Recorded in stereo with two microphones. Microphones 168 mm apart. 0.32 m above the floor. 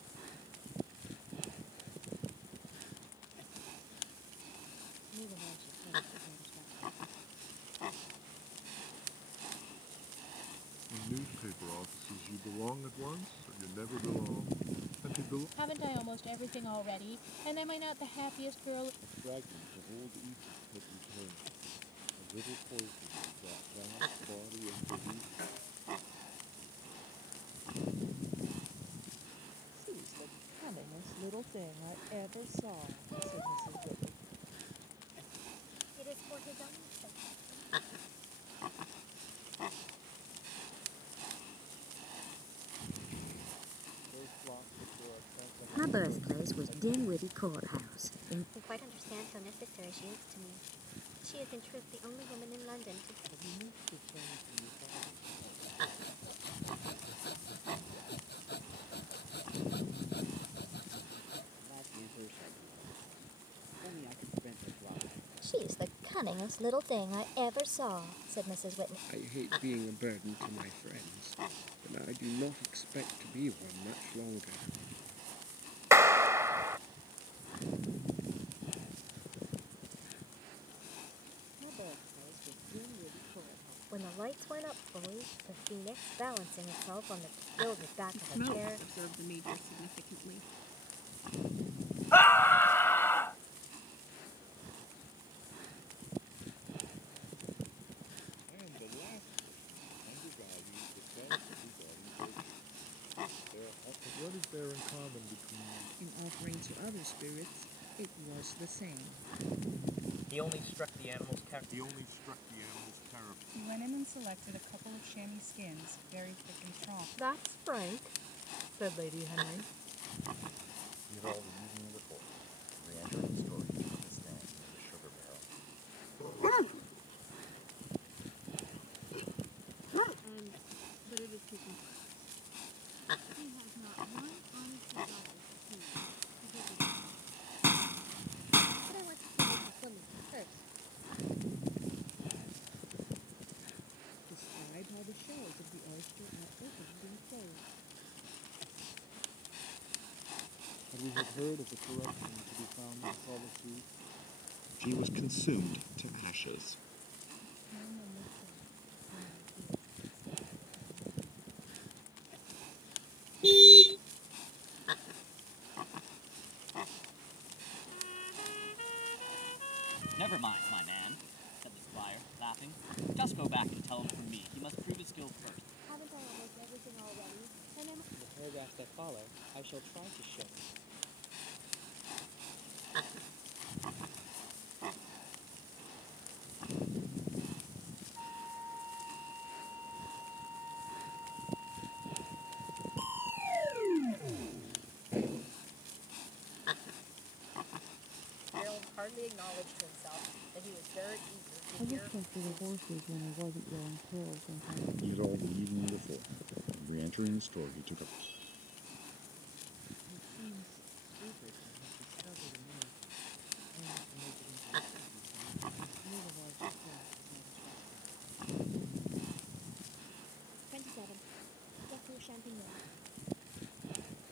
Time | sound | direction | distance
5.1 | a woman speaking | 30° left (ahead or behind) | ?
10.9 | a man speaking | 5° left (ahead or behind) | ?
15.6 | a woman speaking | 40° left (ahead or behind) | ?
19.0 | a man speaking | 35° right (ahead or behind) | ?
25.4 | a snare drum | 85° left | ?
29.7 | a woman speaking | 45° right (ahead or behind) | ?
33.1 | a baby crying | 30° left (ahead or behind) | ?
36.0 | a woman speaking | 10° left (ahead or behind) | ?
42.8 | a cupboard door | 60° left (ahead or behind) | ?
44.1 | a man speaking | 45° left (ahead or behind) | ?
45.8 | a woman speaking | 20° right (ahead or behind) | ?
48.5 | a woman speaking | 5° right (ahead or behind) | ?
53.3 | a man speaking | 55° left (ahead or behind) | ?
55.2 | sawing | 85° left | ?
61.6 | a man speaking | 50° right (ahead or behind) | ?
65.4 | a woman speaking | 25° right (ahead or behind) | ?
69.1 | a man speaking | 75° right (ahead or behind) | ?
75.9 | a clap | 15° right (ahead or behind) | ?
81.6 | a woman speaking | 45° right (ahead or behind) | ?
83.9 | a woman speaking | 10° right (ahead or behind) | ?
88.1 | a woman speaking | 65° left (ahead or behind) | ?
92.1 | a scream | 15° left (ahead or behind) | ?
98.5 | a man speaking | 75° left (ahead or behind) | ?
104.0 | a man speaking | 10° right (ahead or behind) | ?
106.0 | a woman speaking | 75° right (ahead or behind) | ?
110.3 | a man speaking | 10° left (ahead or behind) | ?
111.7 | a man speaking | 15° right (ahead or behind) | ?
113.5 | a woman speaking | 55° right (ahead or behind) | ?
117.2 | a woman speaking | 15° right (ahead or behind) | ?
121.1 | a man speaking | 15° left (ahead or behind) | ?
126.2 | a dog barking | 40° left (ahead or behind) | ?
130.2 | a woman speaking | 15° left (ahead or behind) | ?
133.4 | a woman speaking | 35° right (ahead or behind) | ?
135.9 | a rattle | 15° right (ahead or behind) | ?
138.9 | a woman speaking | 60° right (ahead or behind) | ?
144.3 | a woman speaking | 80° left | ?
150.9 | a man speaking | 25° left (ahead or behind) | ?
154.8 | a man speaking | 50° left (ahead or behind) | ?
157.4 | a woman speaking | 20° right (ahead or behind) | ?
163.4 | a car horn | 40° right (ahead or behind) | ?
167.9 | a trumpet | 45° left (ahead or behind) | ?
170.2 | a man speaking | 45° left (ahead or behind) | ?
175.9 | a woman speaking | 35° right (ahead or behind) | ?
178.1 | a man speaking | 35° right (ahead or behind) | ?
188.2 | a flute | 15° right (ahead or behind) | ?
193.0 | crushing | 10° right (ahead or behind) | ?
198.6 | a woman speaking | centre (ahead or behind) | ?
201.8 | a woman speaking | 15° right (ahead or behind) | ?
205.0 | a man speaking | 45° right (ahead or behind) | ?
208.2 | a bell | 50° right (ahead or behind) | ?
210.1 | a woman speaking | centre (ahead or behind) | ?
216.0 | a woman speaking | 45° left (ahead or behind) | ?
220.7 | a woman speaking | 45° right (ahead or behind) | ?